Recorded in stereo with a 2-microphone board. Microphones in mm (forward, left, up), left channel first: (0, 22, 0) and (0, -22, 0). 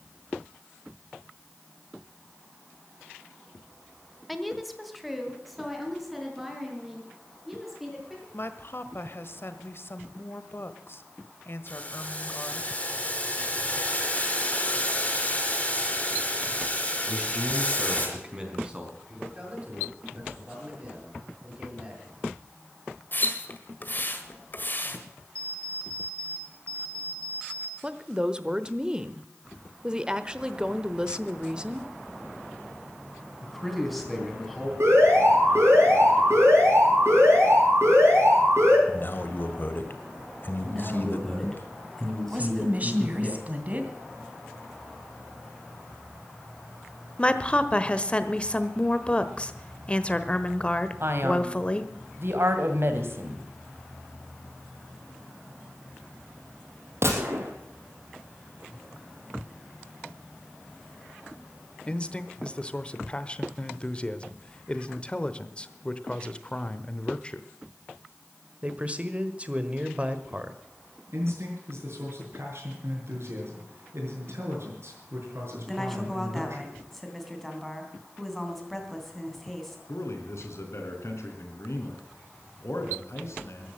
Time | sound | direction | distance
4.3 | a woman speaking | centre (ahead or behind) | 1.2 m
8.3 | a woman speaking | 55° left (ahead or behind) | 1.3 m
11.7 | boiling | 30° left (ahead or behind) | 3.5 m
17.1 | a man speaking | 20° right (ahead or behind) | 4 m
19.1 | a man speaking | 25° right (ahead or behind) | 7 m
23.1 | a splash | 45° left (ahead or behind) | 1.6 m
25.4 | an alarm clock | 70° right (ahead or behind) | 1.6 m
27.8 | a woman speaking | 20° right (ahead or behind) | 0.9 m
33.4 | a man speaking | centre (ahead or behind) | 3.5 m
34.8 | an alarm | 70° right (ahead or behind) | 7.5 m
38.9 | a man speaking | 45° left (ahead or behind) | 1.8 m
40.6 | a man speaking | 10° left (ahead or behind) | 8.5 m
42.3 | a woman speaking | 35° right (ahead or behind) | 2.5 m
47.2 | a woman speaking | 25° left (ahead or behind) | 1.1 m
51.0 | a man speaking | 60° right (ahead or behind) | 2.5 m
57.0 | a gunshot | 65° right (ahead or behind) | 3 m
61.9 | a man speaking | 25° left (ahead or behind) | 0.9 m
68.6 | a man speaking | 25° right (ahead or behind) | 1.3 m
71.1 | a man speaking | 65° right (ahead or behind) | 6 m
75.6 | a woman speaking | 5° left (ahead or behind) | 3 m
79.9 | a man speaking | 75° left (ahead or behind) | 3.5 m